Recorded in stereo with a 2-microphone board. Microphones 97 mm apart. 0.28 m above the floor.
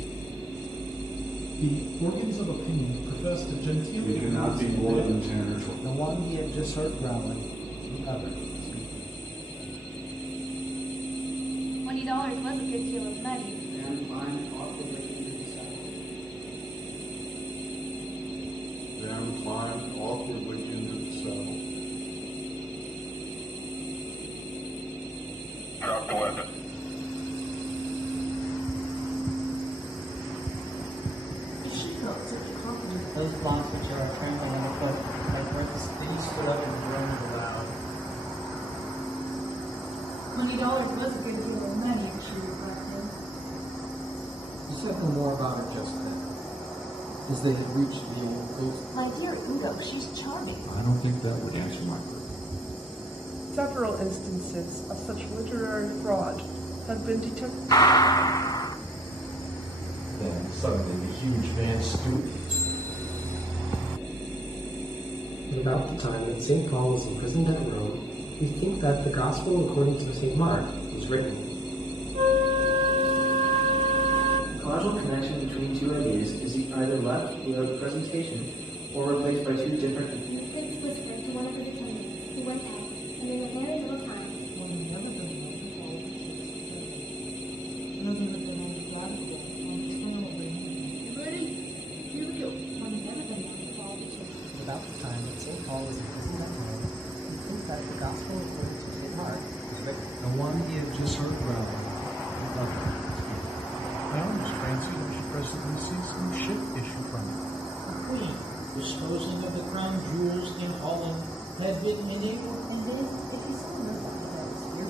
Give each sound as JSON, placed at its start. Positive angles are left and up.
{"t": 1.6, "sound": "a man speaking", "side_deg": 55, "distance_m": 2.5}
{"t": 4.0, "sound": "a man speaking", "side_deg": -20, "distance_m": 6.0}
{"t": 5.8, "sound": "a man speaking", "side_deg": 40, "distance_m": 1.4}
{"t": 11.8, "sound": "a woman speaking", "side_deg": 10, "distance_m": 2.0}
{"t": 13.7, "sound": "a man speaking", "side_deg": -10, "distance_m": 5.5}
{"t": 19.0, "sound": "a man speaking", "side_deg": 50, "distance_m": 3.5}
{"t": 25.8, "sound": "a man speaking", "side_deg": 25, "distance_m": 1.1}
{"t": 31.6, "sound": "a woman speaking", "side_deg": 55, "distance_m": 3.0}
{"t": 33.1, "sound": "a man speaking", "side_deg": -35, "distance_m": 6.0}
{"t": 36.0, "sound": "a man speaking", "side_deg": 40, "distance_m": 5.0}
{"t": 40.4, "sound": "a woman speaking", "side_deg": -40, "distance_m": 3.5}
{"t": 44.7, "sound": "a man speaking", "side_deg": -55, "distance_m": 3.0}
{"t": 48.9, "sound": "a woman speaking", "side_deg": 50, "distance_m": 1.6}
{"t": 50.6, "sound": "a man speaking", "side_deg": 65, "distance_m": 2.5}
{"t": 53.5, "sound": "a woman speaking", "side_deg": -10, "distance_m": 1.0}
{"t": 57.7, "sound": "a gunshot", "side_deg": 45, "distance_m": 0.6}
{"t": 60.2, "sound": "a man speaking", "side_deg": -10, "distance_m": 9.0}
{"t": 62.5, "sound": "a bell", "side_deg": -10, "distance_m": 4.5}
{"t": 65.5, "sound": "a man speaking", "side_deg": 60, "distance_m": 3.5}
{"t": 72.2, "sound": "a flute", "side_deg": -75, "distance_m": 0.5}
{"t": 74.5, "sound": "a man speaking", "side_deg": -10, "distance_m": 8.5}
{"t": 80.3, "sound": "a woman speaking", "side_deg": 45, "distance_m": 2.5}
{"t": 84.5, "sound": "a woman speaking", "side_deg": 70, "distance_m": 2.5}
{"t": 91.0, "sound": "a child speaking", "side_deg": -20, "distance_m": 2.0}
{"t": 92.8, "sound": "a woman speaking", "side_deg": -50, "distance_m": 3.5}
{"t": 94.5, "sound": "a man speaking", "side_deg": -45, "distance_m": 1.3}
{"t": 100.2, "sound": "a man speaking", "side_deg": 0, "distance_m": 3.0}
{"t": 104.1, "sound": "a man speaking", "side_deg": 20, "distance_m": 0.9}
{"t": 107.9, "sound": "a man speaking", "side_deg": -70, "distance_m": 3.0}
{"t": 112.7, "sound": "a woman speaking", "side_deg": -45, "distance_m": 1.3}